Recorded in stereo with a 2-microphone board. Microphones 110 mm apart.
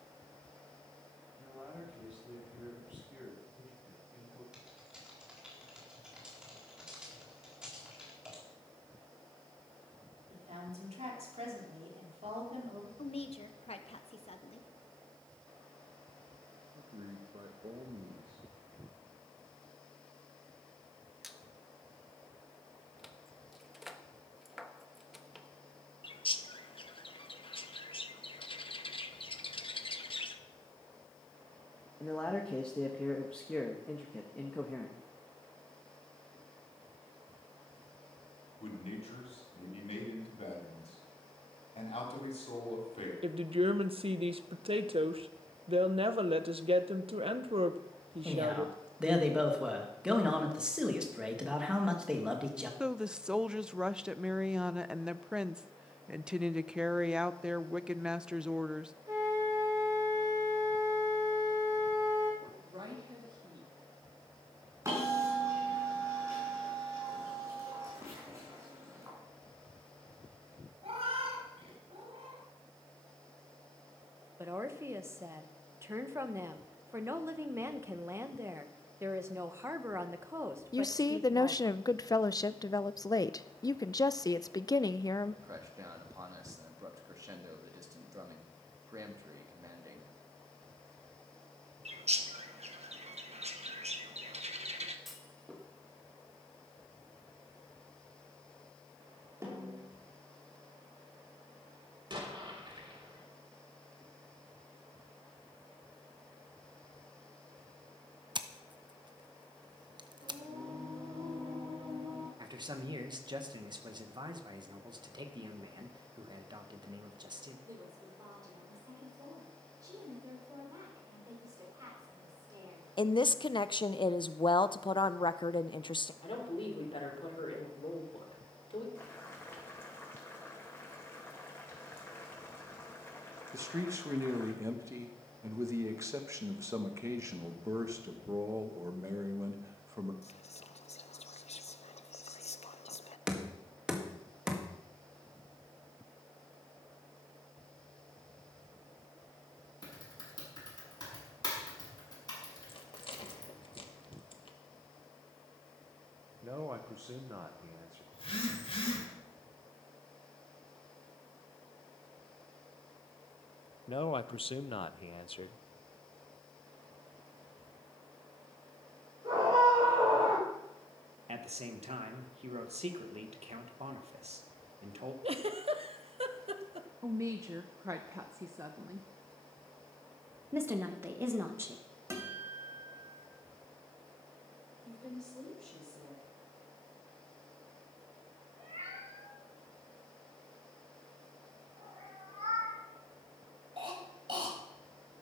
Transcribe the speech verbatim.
In the latter case, they appear obscure, impotent. We found some tracks presently and followed them over. Oh, Major, cried Patsy suddenly. Read by all means. In the latter case, they appear obscure, intricate, incoherent. When natures may be made into batons, and out of a soul of faith. If the Germans see these potatoes, they'll never let us get them to Antwerp, he Anyhow, shouted. There they both were, going on at the silliest rate about how much they loved each other. So the soldiers rushed at Mariana and the prince, intending to carry out their wicked master's orders. But Orpheus said, "Turn from them, for no living man can land there. There is no harbor on the coast." You see, the notion of good fellowship develops late. You can just see its beginning here. Crashed down upon us an abrupt crescendo of the distant drumming, peremptory, commanding. For some years, Justinus was advised by his nobles to take the young man, who had adopted the name of Justin. He was with lodging on the second floor. She on the third floor back, and they used to pass on the stairs. In this connection, it is well to put on record an interesting. I don't believe we better put her in a roll book. Do we? The streets were nearly empty, and with the exception of some occasional burst of brawl or merriment from a No, I presume not, he answered. No, I presume not, he answered. At the same time, he wrote secretly to Count Boniface and told... Oh, Major, cried Patsy suddenly. Mister Knightley is not she. You've been asleep, she said.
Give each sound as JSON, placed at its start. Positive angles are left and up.
{"t": 1.4, "sound": "a man speaking", "side_deg": -15, "distance_m": 8.0}
{"t": 4.5, "sound": "typing on a keyboard", "side_deg": -10, "distance_m": 4.5}
{"t": 10.3, "sound": "a woman speaking", "side_deg": -80, "distance_m": 4.5}
{"t": 13.0, "sound": "a woman speaking", "side_deg": 70, "distance_m": 1.3}
{"t": 16.8, "sound": "a man speaking", "side_deg": -50, "distance_m": 1.5}
{"t": 21.2, "sound": "a squeak", "side_deg": -5, "distance_m": 1.1}
{"t": 26.0, "sound": "a bird", "side_deg": 55, "distance_m": 0.8}
{"t": 32.0, "sound": "a man speaking", "side_deg": 10, "distance_m": 1.4}
{"t": 38.6, "sound": "a man speaking", "side_deg": 80, "distance_m": 3.5}
{"t": 43.2, "sound": "a woman speaking", "side_deg": -60, "distance_m": 1.0}
{"t": 48.2, "sound": "a man speaking", "side_deg": -10, "distance_m": 2.0}
{"t": 52.8, "sound": "a woman speaking", "side_deg": -10, "distance_m": 0.5}
{"t": 59.1, "sound": "a flute", "side_deg": -35, "distance_m": 2.5}
{"t": 62.4, "sound": "a woman speaking", "side_deg": -45, "distance_m": 2.5}
{"t": 64.8, "sound": "a bell", "side_deg": -30, "distance_m": 6.5}
{"t": 70.8, "sound": "a cat meowing", "side_deg": -65, "distance_m": 3.5}
{"t": 74.4, "sound": "a woman speaking", "side_deg": -25, "distance_m": 1.3}
{"t": 80.7, "sound": "a woman speaking", "side_deg": 35, "distance_m": 0.5}
{"t": 85.4, "sound": "a man speaking", "side_deg": -35, "distance_m": 2.0}
{"t": 91.8, "sound": "a bird", "side_deg": -85, "distance_m": 1.1}
{"t": 95.0, "sound": "a clunk", "side_deg": 0, "distance_m": 2.0}
{"t": 99.4, "sound": "a snare drum", "side_deg": -30, "distance_m": 5.0}
{"t": 102.1, "sound": "an explosion", "side_deg": -50, "distance_m": 4.0}
{"t": 108.3, "sound": "scissors", "side_deg": -45, "distance_m": 0.8}
{"t": 110.2, "sound": "singing", "side_deg": -75, "distance_m": 7.0}
{"t": 112.4, "sound": "a man speaking", "side_deg": -45, "distance_m": 1.7}
{"t": 117.7, "sound": "a woman speaking", "side_deg": -35, "distance_m": 5.0}
{"t": 123.0, "sound": "a woman speaking", "side_deg": 50, "distance_m": 0.6}
{"t": 126.2, "sound": "a woman speaking", "side_deg": 55, "distance_m": 4.0}
{"t": 128.9, "sound": "boiling", "side_deg": 20, "distance_m": 3.0}
{"t": 133.5, "sound": "a man speaking", "side_deg": -30, "distance_m": 1.6}
{"t": 140.2, "sound": "whispering", "side_deg": 90, "distance_m": 0.5}
{"t": 143.3, "sound": "knocking", "side_deg": -10, "distance_m": 1.9}
{"t": 149.8, "sound": "typing on a keyboard", "side_deg": 40, "distance_m": 7.0}
{"t": 152.7, "sound": "a rattle", "side_deg": 55, "distance_m": 1.5}
{"t": 156.4, "sound": "a man speaking", "side_deg": -30, "distance_m": 0.8}
{"t": 158.1, "sound": "a phone buzzing", "side_deg": 60, "distance_m": 3.0}
{"t": 163.9, "sound": "a man speaking", "side_deg": 60, "distance_m": 0.5}
{"t": 169.2, "sound": "a scream", "side_deg": -45, "distance_m": 8.0}
{"t": 171.3, "sound": "a man speaking", "side_deg": -85, "distance_m": 1.5}
{"t": 175.2, "sound": "a giggle", "side_deg": -65, "distance_m": 0.8}
{"t": 177.0, "sound": "a woman speaking", "side_deg": -30, "distance_m": 0.9}
{"t": 180.5, "sound": "a woman speaking", "side_deg": -25, "distance_m": 1.7}
{"t": 182.1, "sound": "a guitar", "side_deg": -25, "distance_m": 2.5}
{"t": 184.8, "sound": "a woman speaking", "side_deg": 5, "distance_m": 7.5}
{"t": 188.6, "sound": "a cat meowing", "side_deg": -80, "distance_m": 6.5}
{"t": 193.8, "sound": "a cough", "side_deg": -50, "distance_m": 7.0}